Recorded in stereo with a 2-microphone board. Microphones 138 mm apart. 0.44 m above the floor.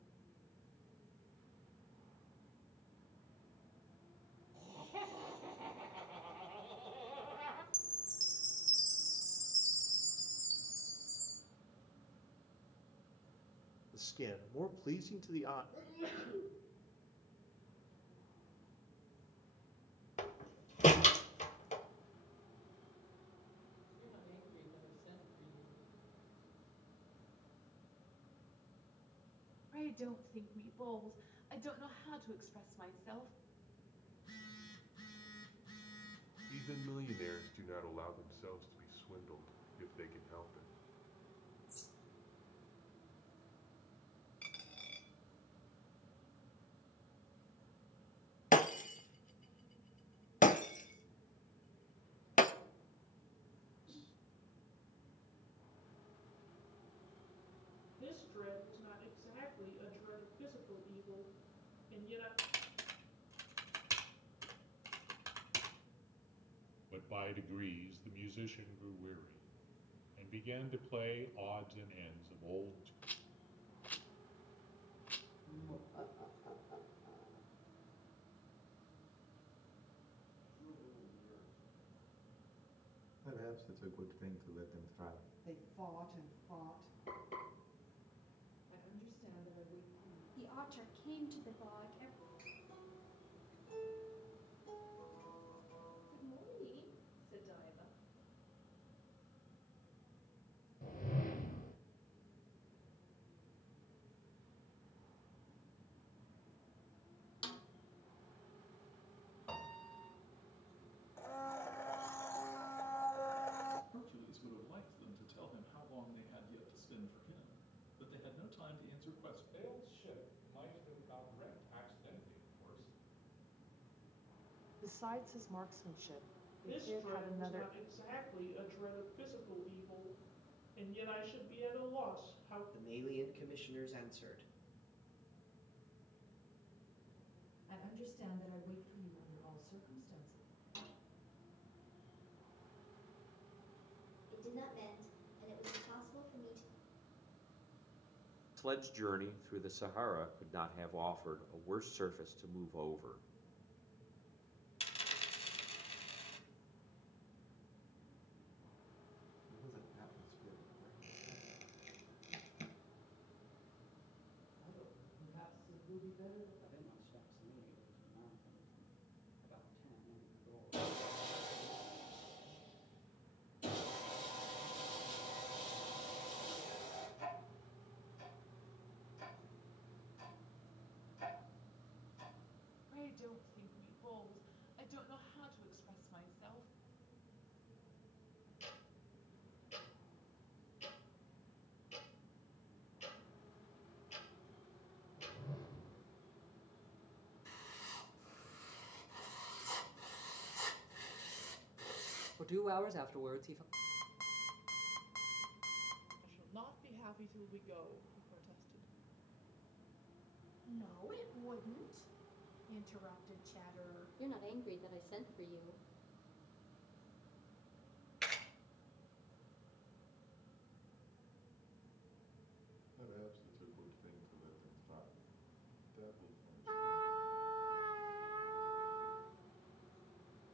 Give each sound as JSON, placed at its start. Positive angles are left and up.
{"t": 4.5, "sound": "laughter", "side_deg": -20, "distance_m": 3.5}
{"t": 7.7, "sound": "a chime", "side_deg": -70, "distance_m": 2.5}
{"t": 13.9, "sound": "a man speaking", "side_deg": 25, "distance_m": 0.8}
{"t": 15.7, "sound": "a sneeze", "side_deg": 65, "distance_m": 5.0}
{"t": 20.2, "sound": "a door slam", "side_deg": 60, "distance_m": 1.0}
{"t": 24.0, "sound": "a woman speaking", "side_deg": 55, "distance_m": 7.0}
{"t": 29.7, "sound": "a woman speaking", "side_deg": 15, "distance_m": 2.0}
{"t": 34.1, "sound": "a phone buzzing", "side_deg": 30, "distance_m": 2.5}
{"t": 36.5, "sound": "a man speaking", "side_deg": 20, "distance_m": 1.3}
{"t": 41.7, "sound": "a bird", "side_deg": 45, "distance_m": 1.3}
{"t": 44.4, "sound": "a dropped coin", "side_deg": 10, "distance_m": 1.1}
{"t": 48.5, "sound": "breaking glass", "side_deg": 70, "distance_m": 0.5}
{"t": 53.9, "sound": "whispering", "side_deg": -5, "distance_m": 0.9}
{"t": 58.0, "sound": "a woman speaking", "side_deg": 50, "distance_m": 7.5}
{"t": 62.4, "sound": "typing on a keyboard", "side_deg": -25, "distance_m": 1.2}
{"t": 66.9, "sound": "a man speaking", "side_deg": -55, "distance_m": 1.6}
{"t": 73.0, "sound": "a rattle", "side_deg": 10, "distance_m": 0.5}
{"t": 75.5, "sound": "laughter", "side_deg": 30, "distance_m": 3.5}
{"t": 80.4, "sound": "a man speaking", "side_deg": 65, "distance_m": 4.5}
{"t": 83.2, "sound": "a man speaking", "side_deg": -20, "distance_m": 3.5}
{"t": 85.5, "sound": "a woman speaking", "side_deg": 0, "distance_m": 3.0}
{"t": 87.1, "sound": "frying", "side_deg": 70, "distance_m": 6.5}
{"t": 88.7, "sound": "a woman speaking", "side_deg": 55, "distance_m": 6.5}
{"t": 90.4, "sound": "a woman speaking", "side_deg": 35, "distance_m": 3.5}
{"t": 92.2, "sound": "a guitar", "side_deg": 85, "distance_m": 4.0}
{"t": 96.1, "sound": "a woman speaking", "side_deg": 80, "distance_m": 6.5}
{"t": 100.8, "sound": "a whoosh", "side_deg": 75, "distance_m": 0.6}
{"t": 107.4, "sound": "a snare drum", "side_deg": 40, "distance_m": 1.2}
{"t": 109.5, "sound": "a piano", "side_deg": 10, "distance_m": 2.5}
{"t": 111.2, "sound": "a blender", "side_deg": 15, "distance_m": 0.6}
{"t": 113.9, "sound": "a man speaking", "side_deg": 45, "distance_m": 6.0}
{"t": 119.5, "sound": "a man speaking", "side_deg": 50, "distance_m": 6.5}
{"t": 124.8, "sound": "a woman speaking", "side_deg": -15, "distance_m": 0.9}
{"t": 126.7, "sound": "a woman speaking", "side_deg": 75, "distance_m": 8.0}
{"t": 132.7, "sound": "a man speaking", "side_deg": 70, "distance_m": 3.5}
{"t": 137.7, "sound": "a woman speaking", "side_deg": 75, "distance_m": 7.0}
{"t": 140.8, "sound": "a snare drum", "side_deg": -20, "distance_m": 3.5}
{"t": 144.3, "sound": "a woman speaking", "side_deg": 80, "distance_m": 9.0}
{"t": 145.6, "sound": "crumpling", "side_deg": -45, "distance_m": 2.0}
{"t": 148.6, "sound": "a man speaking", "side_deg": -25, "distance_m": 0.8}
{"t": 154.8, "sound": "a dropped coin", "side_deg": 45, "distance_m": 1.0}
{"t": 159.5, "sound": "a man speaking", "side_deg": 20, "distance_m": 3.0}
{"t": 161.0, "sound": "a squeak", "side_deg": 60, "distance_m": 1.4}
{"t": 164.6, "sound": "a woman speaking", "side_deg": 80, "distance_m": 7.5}
{"t": 166.6, "sound": "a man speaking", "side_deg": 80, "distance_m": 6.5}
{"t": 170.7, "sound": "sawing", "side_deg": 70, "distance_m": 9.0}
{"t": 177.2, "sound": "ticking", "side_deg": 80, "distance_m": 7.0}
{"t": 182.9, "sound": "a woman speaking", "side_deg": 40, "distance_m": 2.0}
{"t": 188.6, "sound": "ticking", "side_deg": 55, "distance_m": 3.0}
{"t": 195.2, "sound": "a whoosh", "side_deg": 30, "distance_m": 0.7}
{"t": 197.4, "sound": "writing", "side_deg": 20, "distance_m": 2.5}
{"t": 202.4, "sound": "a man speaking", "side_deg": -25, "distance_m": 0.8}
{"t": 203.7, "sound": "an alarm clock", "side_deg": 20, "distance_m": 1.1}
{"t": 206.2, "sound": "a woman speaking", "side_deg": -55, "distance_m": 1.2}
{"t": 210.7, "sound": "a woman speaking", "side_deg": 25, "distance_m": 2.0}
{"t": 214.2, "sound": "a woman speaking", "side_deg": 40, "distance_m": 1.4}
{"t": 218.2, "sound": "a camera shutter", "side_deg": 5, "distance_m": 2.5}
{"t": 223.0, "sound": "a man speaking", "side_deg": -70, "distance_m": 3.0}
{"t": 226.7, "sound": "a trumpet", "side_deg": -35, "distance_m": 1.0}